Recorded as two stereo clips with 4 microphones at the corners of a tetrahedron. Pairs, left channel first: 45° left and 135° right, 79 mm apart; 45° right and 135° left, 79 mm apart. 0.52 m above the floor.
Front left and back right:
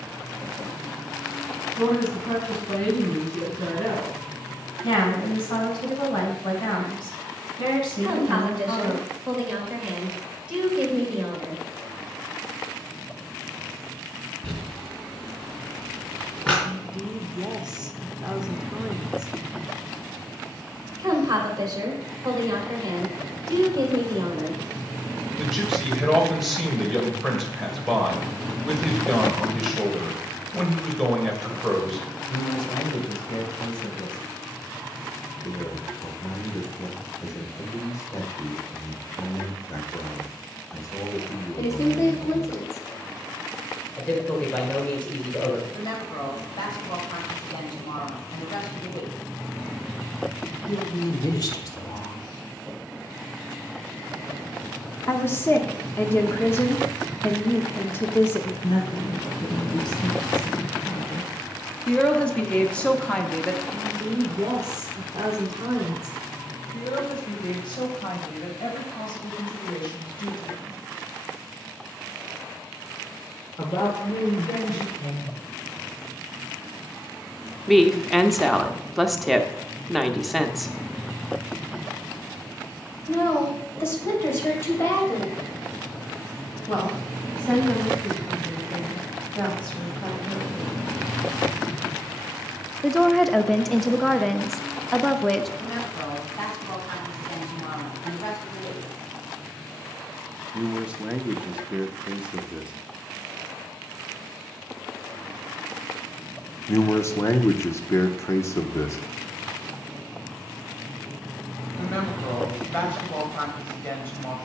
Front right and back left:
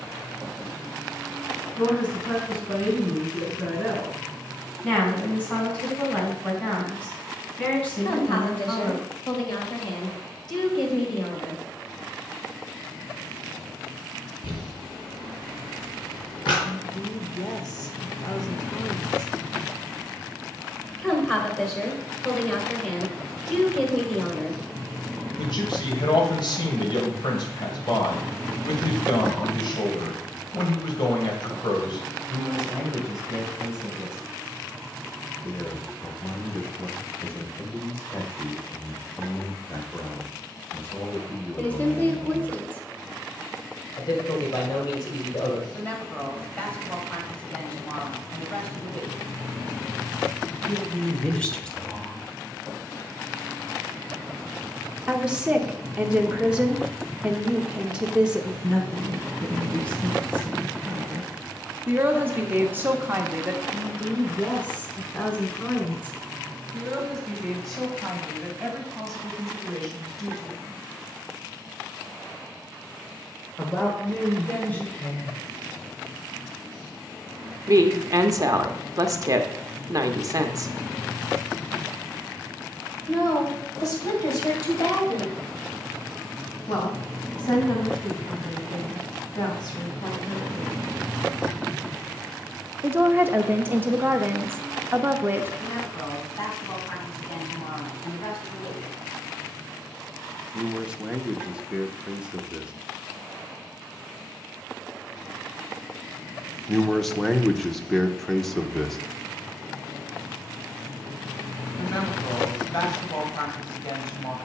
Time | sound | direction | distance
1.8 | a woman speaking | 25° right | 5 m
4.8 | a woman speaking | 25° left | 4.5 m
8.0 | a woman speaking | 60° right | 2.5 m
14.4 | crumpling | 30° right | 3.5 m
16.6 | a woman speaking | 55° right | 1.1 m
21.0 | a woman speaking | 105° right | 1.7 m
25.4 | a man speaking | 45° right | 2.5 m
32.3 | a man speaking | 55° left | 2 m
35.4 | a man speaking | 5° left | 2 m
41.5 | a woman speaking | 15° left | 1.5 m
44.0 | a man speaking | 25° right | 2.5 m
45.7 | a woman speaking | 25° left | 3 m
50.7 | a woman speaking | 30° left | 1.7 m
55.1 | a woman speaking | 70° left | 1.1 m
58.6 | a woman speaking | 30° left | 3.5 m
61.9 | a woman speaking | 105° left | 1.2 m
63.7 | a woman speaking | 105° right | 2 m
66.7 | a woman speaking | 40° left | 3.5 m
73.6 | a woman speaking | 20° left | 1.7 m
77.7 | a woman speaking | 135° left | 0.8 m
83.1 | a woman speaking | 10° right | 2.5 m
86.7 | a woman speaking | 30° right | 3.5 m
92.8 | a woman speaking | 130° left | 0.7 m
95.6 | a woman speaking | 5° right | 4 m
100.5 | a man speaking | straight behind | 0.7 m
106.7 | a man speaking | 35° left | 0.8 m
111.8 | a woman speaking | 15° right | 3 m